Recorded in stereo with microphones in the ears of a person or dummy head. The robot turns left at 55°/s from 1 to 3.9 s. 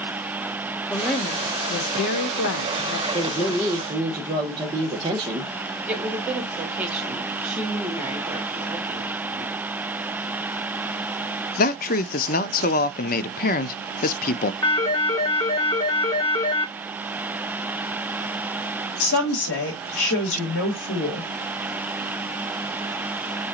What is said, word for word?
Helena was very glad. There was no need for me to draw Tubby's attention. It was a bit of flirtation. She knew Mary Burke was looking. That truth is not so often made apparent as people. Some say it shows you no fool.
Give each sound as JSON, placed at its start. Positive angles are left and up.
{"t": 0.9, "sound": "a woman speaking", "azimuth_deg": 175, "distance_m": 0.7}
{"t": 3.1, "sound": "a woman speaking", "azimuth_deg": 10, "distance_m": 1.3}
{"t": 5.9, "sound": "a woman speaking", "side_deg": -10, "distance_m": 1.9}
{"t": 11.6, "sound": "a man speaking", "side_deg": 40, "distance_m": 0.5}
{"t": 14.6, "sound": "a phone ringing", "side_deg": 30, "distance_m": 1.5}
{"t": 19.0, "sound": "a woman speaking", "side_deg": 75, "distance_m": 2.5}